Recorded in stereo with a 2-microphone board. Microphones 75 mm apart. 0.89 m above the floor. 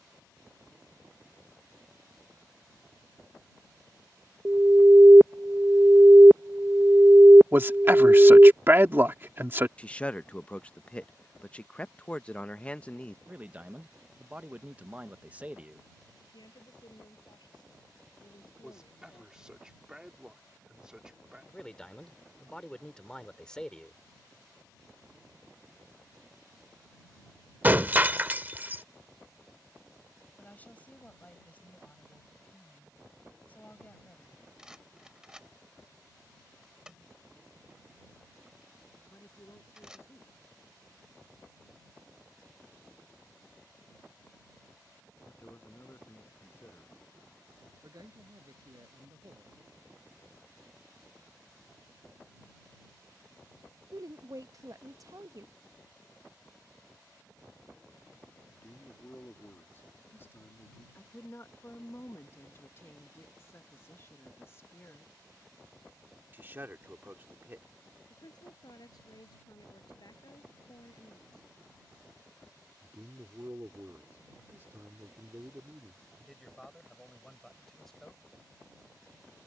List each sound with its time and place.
4.5 s an alarm: 40° right (ahead or behind)
7.5 s a man speaking: 30° right (ahead or behind)
9.8 s a man speaking: 20° left (ahead or behind)
13.3 s a man speaking: 20° right (ahead or behind)
16.3 s a woman speaking: 70° left (ahead or behind)
18.6 s a man speaking: 10° right (ahead or behind)
21.5 s a man speaking: 10° left (ahead or behind)
27.6 s breaking glass: 25° right (ahead or behind)
30.4 s a woman speaking: 20° left (ahead or behind)
34.6 s a rattle: 10° right (ahead or behind)
39.1 s a man speaking: 40° left (ahead or behind)
45.3 s a man speaking: 35° left (ahead or behind)
47.8 s a man speaking: 55° right (ahead or behind)
53.9 s a woman speaking: 50° right (ahead or behind)
58.5 s a man speaking: 30° left (ahead or behind)
61.0 s a woman speaking: 35° left (ahead or behind)
66.3 s a man speaking: 30° right (ahead or behind)
68.1 s a woman speaking: 65° left (ahead or behind)
72.8 s a man speaking: 35° right (ahead or behind)
76.1 s a man speaking: 5° left (ahead or behind)